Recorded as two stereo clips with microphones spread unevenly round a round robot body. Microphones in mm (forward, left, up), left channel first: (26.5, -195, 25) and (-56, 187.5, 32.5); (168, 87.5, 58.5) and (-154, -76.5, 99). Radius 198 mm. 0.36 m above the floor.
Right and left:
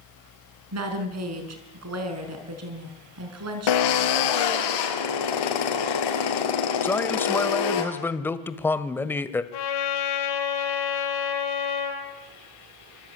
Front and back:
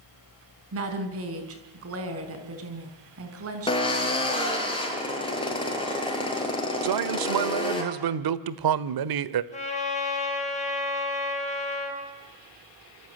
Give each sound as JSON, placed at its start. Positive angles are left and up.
{"t": 0.7, "sound": "a woman speaking", "azimuth_deg": 155, "distance_m": 5.0}
{"t": 3.7, "sound": "a drill", "azimuth_deg": -50, "distance_m": 5.0}
{"t": 6.8, "sound": "a man speaking", "azimuth_deg": -160, "distance_m": 1.4}
{"t": 9.5, "sound": "a trumpet", "azimuth_deg": -45, "distance_m": 5.5}